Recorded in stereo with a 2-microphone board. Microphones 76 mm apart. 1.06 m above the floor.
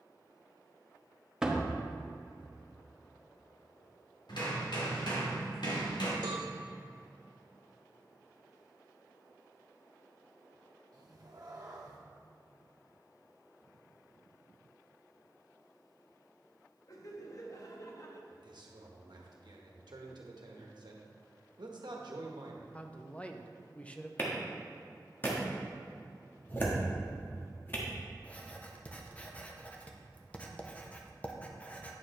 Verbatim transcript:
Turning to the tenor, he said, "Let's not join minor." How delighted. We should have.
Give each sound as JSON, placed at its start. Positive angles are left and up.
{"t": 1.4, "sound": "a door slam", "side_deg": -10, "distance_m": 0.9}
{"t": 4.3, "sound": "hammering", "side_deg": 85, "distance_m": 2.0}
{"t": 6.2, "sound": "a cowbell", "side_deg": -65, "distance_m": 1.4}
{"t": 10.9, "sound": "a cat meowing", "side_deg": -60, "distance_m": 1.3}
{"t": 16.9, "sound": "laughter", "side_deg": 50, "distance_m": 1.2}
{"t": 18.3, "sound": "a man speaking", "side_deg": -75, "distance_m": 1.3}
{"t": 22.7, "sound": "a man speaking", "side_deg": 15, "distance_m": 0.6}
{"t": 24.2, "sound": "a clap", "side_deg": 30, "distance_m": 1.5}
{"t": 28.2, "sound": "writing", "side_deg": 20, "distance_m": 0.7}